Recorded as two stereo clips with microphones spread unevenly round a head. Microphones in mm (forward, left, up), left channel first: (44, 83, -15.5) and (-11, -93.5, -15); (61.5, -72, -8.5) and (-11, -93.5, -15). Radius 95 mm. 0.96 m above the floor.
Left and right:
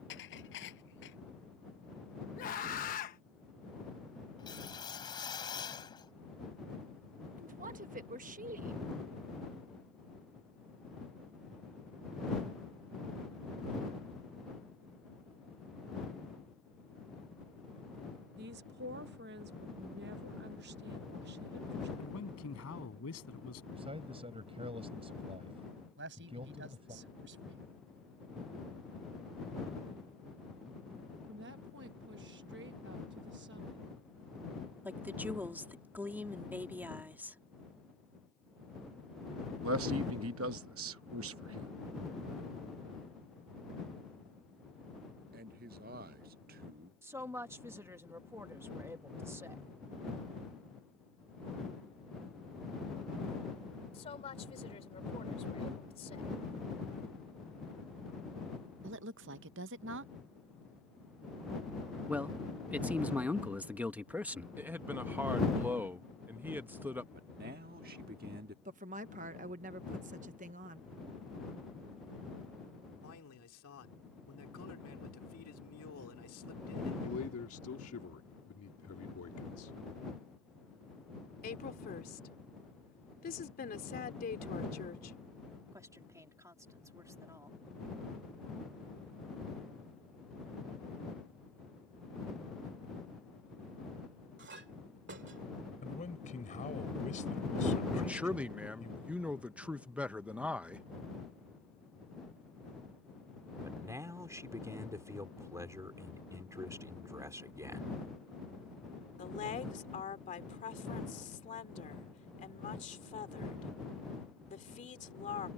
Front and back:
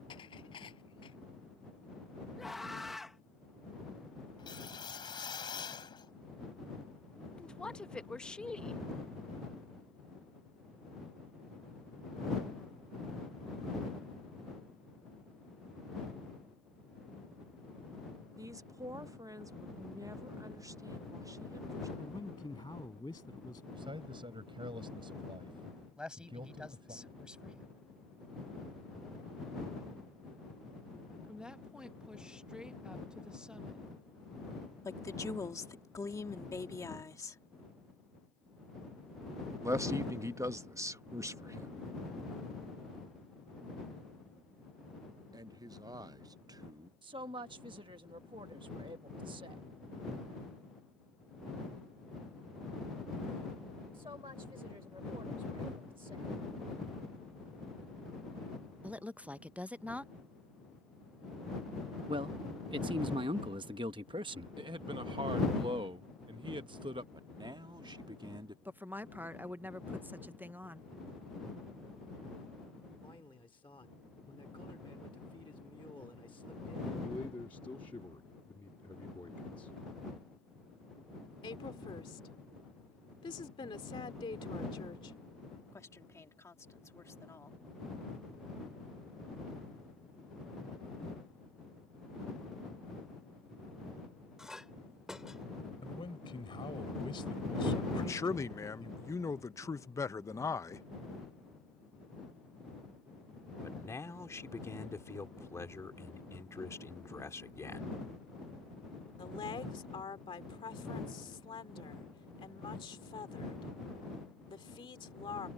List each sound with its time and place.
0.1 s dishes clattering: 50° left
2.4 s a scream: 110° left
4.4 s a whoosh: 5° left
7.4 s a woman speaking: 65° right
18.4 s a woman speaking: 135° right
22.0 s a man speaking: 80° left
23.7 s a man speaking: 170° right
26.0 s a man speaking: 85° right
31.3 s a woman speaking: 85° right
34.9 s a woman speaking: 25° right
39.6 s a man speaking: 120° right
45.3 s a man speaking: 145° right
47.0 s a woman speaking: 175° left
53.9 s a woman speaking: 135° left
58.8 s a woman speaking: 95° right
62.1 s a man speaking: 170° left
64.6 s a man speaking: 170° left
67.1 s a man speaking: 150° right
68.7 s a woman speaking: 120° right
73.0 s a man speaking: 80° left
77.0 s a man speaking: 75° left
81.4 s a woman speaking: 30° left
85.7 s a woman speaking: 35° right
94.4 s a clink: 80° right
95.8 s a man speaking: 20° left
98.0 s a man speaking: 25° right
103.6 s a man speaking: 35° right
109.2 s a woman speaking: 20° left